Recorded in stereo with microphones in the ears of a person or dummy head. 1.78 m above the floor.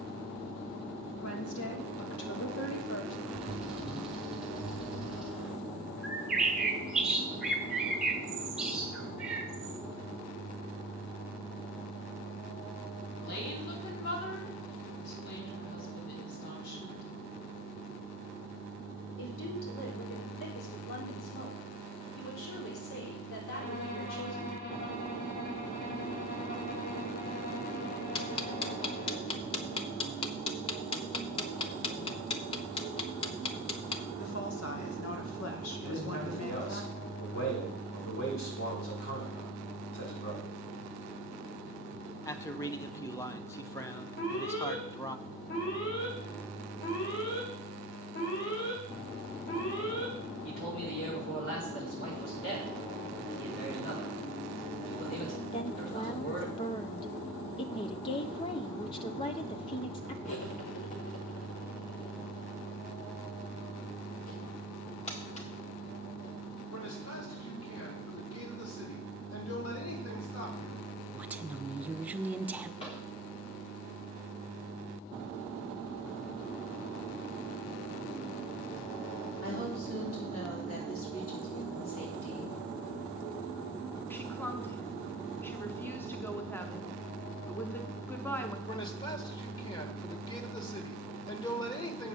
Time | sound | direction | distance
1.2 | a woman speaking | 75° left (ahead or behind) | 2 m
3.3 | a bird | 5° right (ahead or behind) | 1.7 m
6.0 | a bird | 10° right (ahead or behind) | 1.4 m
13.2 | a woman speaking | 70° left (ahead or behind) | 4.5 m
19.2 | a woman speaking | 65° left (ahead or behind) | 4 m
23.5 | a violin | 60° left (ahead or behind) | 3 m
28.1 | ticking | 35° left (ahead or behind) | 0.9 m
34.2 | a woman speaking | 75° left (ahead or behind) | 2.0 m
35.8 | a man speaking | 75° left (ahead or behind) | 6 m
42.2 | a man speaking | 20° left (ahead or behind) | 0.9 m
44.2 | an alarm | 70° left (ahead or behind) | 4 m
50.4 | a man speaking | 60° left (ahead or behind) | 5.5 m
55.5 | a woman speaking | 35° left (ahead or behind) | 0.7 m
60.2 | cutlery clinking | 40° left (ahead or behind) | 1.8 m
65.1 | crumpling | 45° left (ahead or behind) | 1.8 m
66.7 | a man speaking | 85° left | 4 m
71.1 | a woman speaking | 5° right (ahead or behind) | 0.6 m
72.8 | a microwave | 30° left (ahead or behind) | 2 m
79.4 | a woman speaking | 85° left | 6 m
84.1 | a woman speaking | 5° left (ahead or behind) | 1.1 m
88.7 | a man speaking | 30° left (ahead or behind) | 1.7 m